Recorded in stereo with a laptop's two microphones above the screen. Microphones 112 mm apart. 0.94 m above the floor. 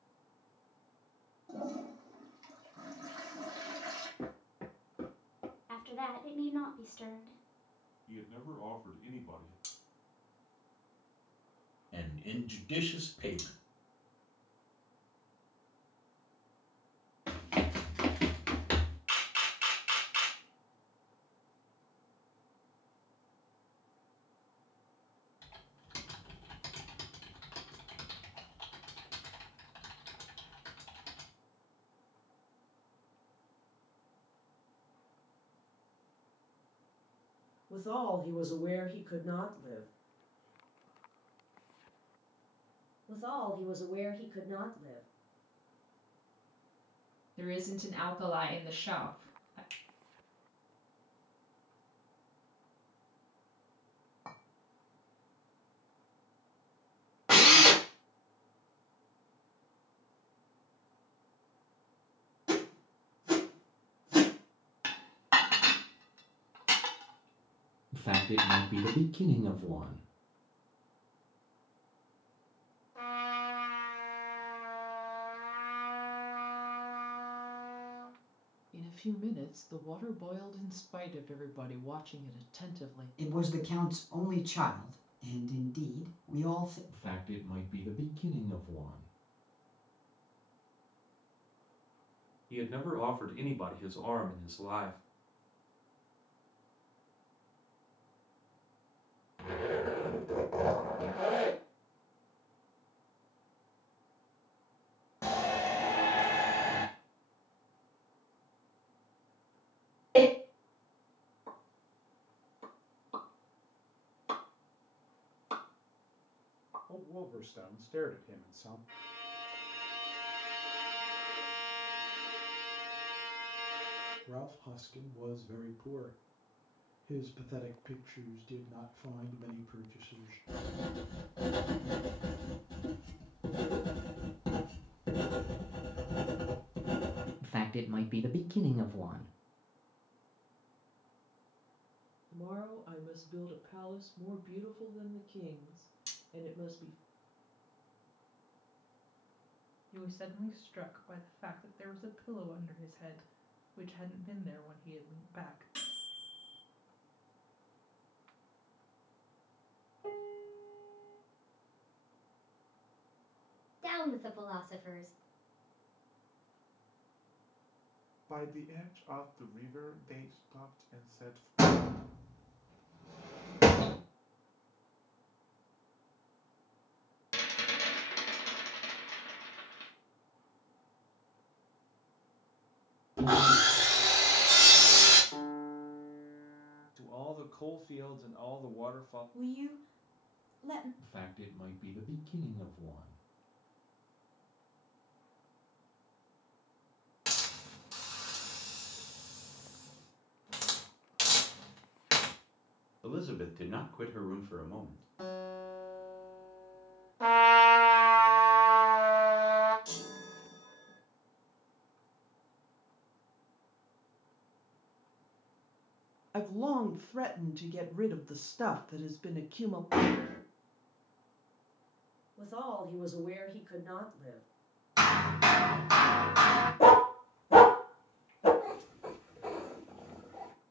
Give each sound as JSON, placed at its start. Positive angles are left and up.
{"t": 1.5, "sound": "a toilet flushing", "side_deg": -35, "distance_m": 0.5}
{"t": 4.2, "sound": "footsteps", "side_deg": 0, "distance_m": 1.2}
{"t": 5.7, "sound": "a woman speaking", "side_deg": 15, "distance_m": 0.6}
{"t": 8.1, "sound": "a man speaking", "side_deg": 60, "distance_m": 1.2}
{"t": 9.6, "sound": "cutlery clinking", "side_deg": -25, "distance_m": 0.5}
{"t": 11.9, "sound": "a man speaking", "side_deg": 65, "distance_m": 0.8}
{"t": 13.4, "sound": "cutlery clinking", "side_deg": -30, "distance_m": 1.3}
{"t": 17.3, "sound": "running footsteps", "side_deg": -20, "distance_m": 1.2}
{"t": 19.1, "sound": "a camera shutter", "side_deg": -10, "distance_m": 1.4}
{"t": 25.4, "sound": "typing on a keyboard", "side_deg": 25, "distance_m": 0.9}
{"t": 37.7, "sound": "a woman speaking", "side_deg": 40, "distance_m": 0.7}
{"t": 43.1, "sound": "a woman speaking", "side_deg": -55, "distance_m": 0.7}
{"t": 47.4, "sound": "a woman speaking", "side_deg": -55, "distance_m": 1.5}
{"t": 49.7, "sound": "a finger snap", "side_deg": -70, "distance_m": 1.0}
{"t": 54.3, "sound": "a clink", "side_deg": -15, "distance_m": 0.7}
{"t": 57.3, "sound": "a drill", "side_deg": 0, "distance_m": 1.5}
{"t": 62.5, "sound": "a whoosh", "side_deg": -40, "distance_m": 0.9}
{"t": 64.8, "sound": "dishes clattering", "side_deg": -20, "distance_m": 0.6}
{"t": 67.9, "sound": "a man speaking", "side_deg": -50, "distance_m": 0.5}
{"t": 73.0, "sound": "a trumpet", "side_deg": 25, "distance_m": 1.0}
{"t": 78.7, "sound": "a woman speaking", "side_deg": 5, "distance_m": 0.5}
{"t": 83.2, "sound": "a man speaking", "side_deg": 5, "distance_m": 1.5}
{"t": 86.9, "sound": "a man speaking", "side_deg": 60, "distance_m": 1.2}
{"t": 92.5, "sound": "a man speaking", "side_deg": 15, "distance_m": 0.6}
{"t": 99.4, "sound": "a zipper", "side_deg": 5, "distance_m": 1.2}
{"t": 105.2, "sound": "a shout", "side_deg": 25, "distance_m": 0.6}
{"t": 110.2, "sound": "a door slam", "side_deg": -10, "distance_m": 1.6}
{"t": 111.5, "sound": "a pop", "side_deg": -65, "distance_m": 1.1}
{"t": 116.9, "sound": "a man speaking", "side_deg": -25, "distance_m": 0.8}
{"t": 118.9, "sound": "a violin", "side_deg": -20, "distance_m": 1.2}
{"t": 124.3, "sound": "a man speaking", "side_deg": -30, "distance_m": 0.5}
{"t": 130.5, "sound": "writing", "side_deg": 40, "distance_m": 0.8}
{"t": 137.4, "sound": "a man speaking", "side_deg": -15, "distance_m": 0.6}
{"t": 142.3, "sound": "a woman speaking", "side_deg": -50, "distance_m": 0.6}
{"t": 146.1, "sound": "cutlery clinking", "side_deg": -60, "distance_m": 1.3}
{"t": 149.9, "sound": "a woman speaking", "side_deg": -10, "distance_m": 0.7}
{"t": 155.8, "sound": "a microwave", "side_deg": 10, "distance_m": 1.3}
{"t": 160.0, "sound": "a piano", "side_deg": 50, "distance_m": 1.1}
{"t": 163.8, "sound": "a woman speaking", "side_deg": -25, "distance_m": 1.1}
{"t": 168.3, "sound": "a man speaking", "side_deg": -25, "distance_m": 0.9}
{"t": 171.6, "sound": "a door slam", "side_deg": -25, "distance_m": 0.8}
{"t": 177.3, "sound": "a rattle", "side_deg": 25, "distance_m": 0.7}
{"t": 183.2, "sound": "sawing", "side_deg": -25, "distance_m": 0.6}
{"t": 185.3, "sound": "a piano", "side_deg": 40, "distance_m": 0.5}
{"t": 187.0, "sound": "a man speaking", "side_deg": 40, "distance_m": 0.5}
{"t": 189.3, "sound": "a woman speaking", "side_deg": -60, "distance_m": 0.6}
{"t": 191.0, "sound": "a man speaking", "side_deg": 45, "distance_m": 0.6}
{"t": 197.3, "sound": "a hiss", "side_deg": 5, "distance_m": 1.1}
{"t": 203.0, "sound": "a man speaking", "side_deg": -5, "distance_m": 0.7}
{"t": 205.2, "sound": "a guitar", "side_deg": 15, "distance_m": 1.4}
{"t": 207.2, "sound": "a trumpet", "side_deg": -20, "distance_m": 1.3}
{"t": 209.8, "sound": "a chime", "side_deg": 40, "distance_m": 0.9}
{"t": 216.3, "sound": "a woman speaking", "side_deg": -15, "distance_m": 0.6}
{"t": 219.9, "sound": "hammering", "side_deg": 0, "distance_m": 1.5}
{"t": 222.4, "sound": "a woman speaking", "side_deg": -5, "distance_m": 1.0}
{"t": 225.0, "sound": "hammering", "side_deg": -35, "distance_m": 0.8}
{"t": 226.8, "sound": "a dog barking", "side_deg": 65, "distance_m": 0.7}
{"t": 228.6, "sound": "a cat meowing", "side_deg": -10, "distance_m": 1.4}